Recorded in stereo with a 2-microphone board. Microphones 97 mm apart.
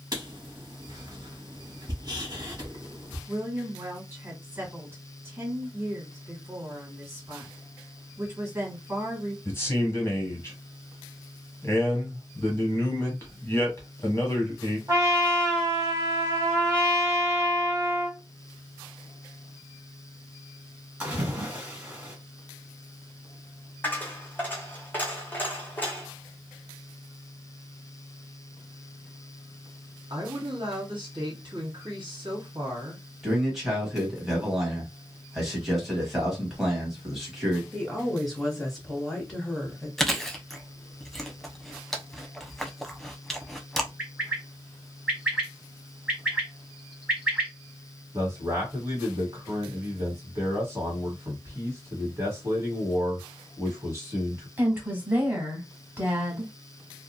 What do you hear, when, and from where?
0.1 s writing: 45° right (ahead or behind), 1.4 m
3.3 s a woman speaking: 20° right (ahead or behind), 2 m
9.4 s a man speaking: 25° left (ahead or behind), 1.3 m
14.9 s a trumpet: 30° right (ahead or behind), 1.9 m
21.0 s a splash: 20° right (ahead or behind), 2.0 m
23.8 s a dropped coin: 20° left (ahead or behind), 1.0 m
30.1 s a woman speaking: 50° right (ahead or behind), 1.5 m
33.2 s a man speaking: centre (ahead or behind), 1.5 m
37.7 s a woman speaking: centre (ahead or behind), 1.0 m
40.0 s chewing: 5° left (ahead or behind), 0.5 m
44.0 s a bird: 10° right (ahead or behind), 1.3 m
48.1 s a man speaking: 30° right (ahead or behind), 1.5 m
54.6 s a woman speaking: 20° right (ahead or behind), 1.4 m